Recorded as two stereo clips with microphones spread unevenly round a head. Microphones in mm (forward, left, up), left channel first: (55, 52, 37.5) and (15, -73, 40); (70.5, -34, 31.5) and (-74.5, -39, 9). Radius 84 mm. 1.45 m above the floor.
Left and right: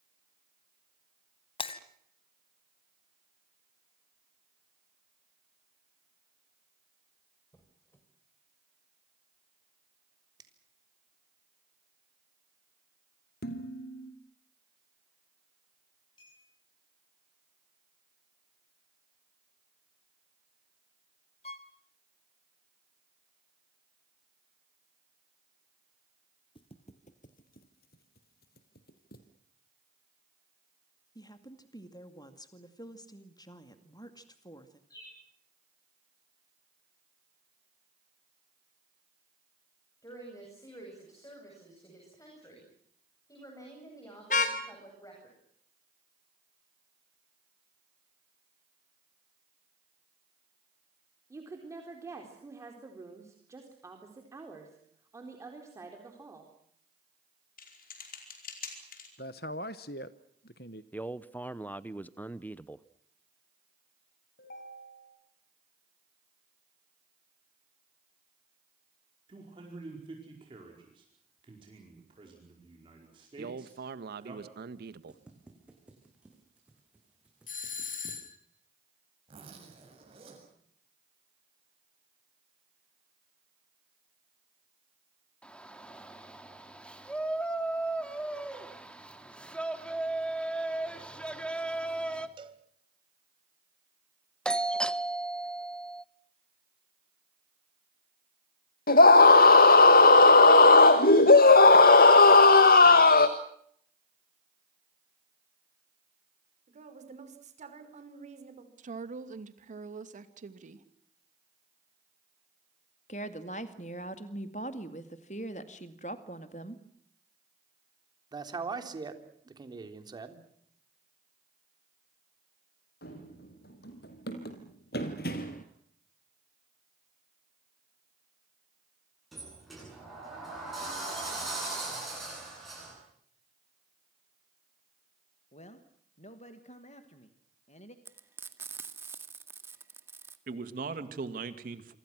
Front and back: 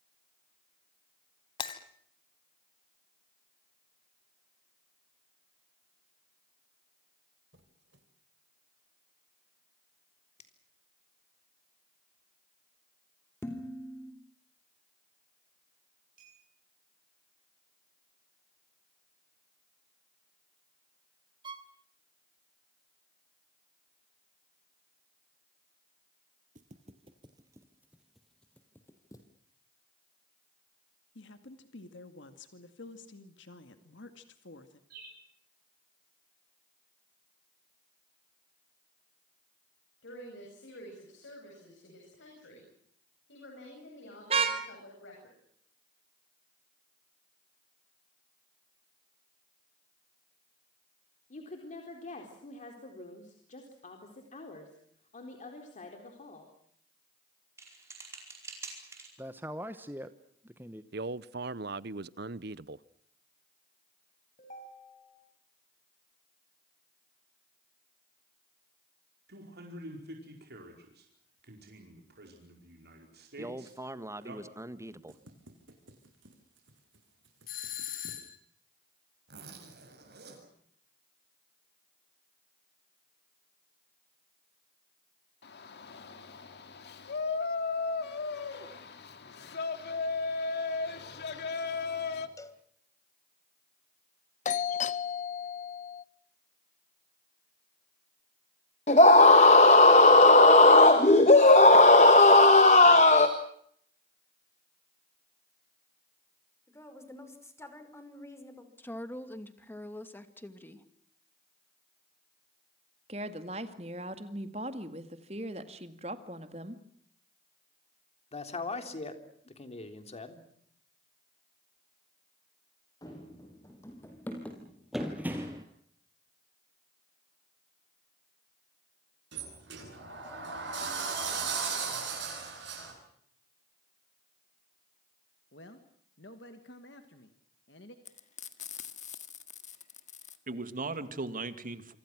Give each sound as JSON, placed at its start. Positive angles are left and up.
{"t": 1.6, "sound": "breaking glass", "azimuth_deg": 40, "distance_m": 1.7}
{"t": 7.5, "sound": "a squeak", "azimuth_deg": 150, "distance_m": 3.0}
{"t": 10.4, "sound": "a finger snap", "azimuth_deg": -45, "distance_m": 4.0}
{"t": 13.4, "sound": "dishes clattering", "azimuth_deg": 80, "distance_m": 3.0}
{"t": 16.2, "sound": "a clink", "azimuth_deg": 135, "distance_m": 9.0}
{"t": 21.4, "sound": "a violin", "azimuth_deg": 115, "distance_m": 1.0}
{"t": 26.6, "sound": "footsteps", "azimuth_deg": 135, "distance_m": 2.5}
{"t": 31.1, "sound": "a woman speaking", "azimuth_deg": 10, "distance_m": 2.0}
{"t": 34.9, "sound": "a bird", "azimuth_deg": 145, "distance_m": 7.5}
{"t": 40.0, "sound": "a woman speaking", "azimuth_deg": 5, "distance_m": 8.5}
{"t": 44.3, "sound": "a car horn", "azimuth_deg": 120, "distance_m": 2.5}
{"t": 51.3, "sound": "a woman speaking", "azimuth_deg": -40, "distance_m": 4.0}
{"t": 57.6, "sound": "typing on a keyboard", "azimuth_deg": 105, "distance_m": 4.5}
{"t": 59.2, "sound": "a man speaking", "azimuth_deg": 100, "distance_m": 0.9}
{"t": 60.9, "sound": "a man speaking", "azimuth_deg": 155, "distance_m": 0.8}
{"t": 64.4, "sound": "a ringtone", "azimuth_deg": 55, "distance_m": 6.5}
{"t": 69.3, "sound": "a man speaking", "azimuth_deg": -170, "distance_m": 5.0}
{"t": 73.4, "sound": "a man speaking", "azimuth_deg": -105, "distance_m": 1.6}
{"t": 75.1, "sound": "footsteps", "azimuth_deg": 170, "distance_m": 4.5}
{"t": 77.5, "sound": "a doorbell", "azimuth_deg": 50, "distance_m": 2.5}
{"t": 79.3, "sound": "a zipper", "azimuth_deg": -165, "distance_m": 7.0}
{"t": 85.4, "sound": "a shout", "azimuth_deg": -10, "distance_m": 3.0}
{"t": 92.4, "sound": "a cowbell", "azimuth_deg": -60, "distance_m": 2.0}
{"t": 94.5, "sound": "a doorbell", "azimuth_deg": -5, "distance_m": 0.8}
{"t": 98.9, "sound": "a scream", "azimuth_deg": 55, "distance_m": 1.5}
{"t": 106.7, "sound": "a woman speaking", "azimuth_deg": -70, "distance_m": 5.5}
{"t": 108.8, "sound": "a woman speaking", "azimuth_deg": -75, "distance_m": 2.5}
{"t": 113.1, "sound": "a woman speaking", "azimuth_deg": 125, "distance_m": 2.0}
{"t": 118.3, "sound": "a man speaking", "azimuth_deg": -45, "distance_m": 3.5}
{"t": 123.0, "sound": "running footsteps", "azimuth_deg": 70, "distance_m": 5.5}
{"t": 129.3, "sound": "a sliding door", "azimuth_deg": 165, "distance_m": 10.0}
{"t": 135.5, "sound": "a man speaking", "azimuth_deg": 35, "distance_m": 1.8}
{"t": 138.1, "sound": "frying", "azimuth_deg": -35, "distance_m": 1.9}
{"t": 140.5, "sound": "a man speaking", "azimuth_deg": -145, "distance_m": 2.0}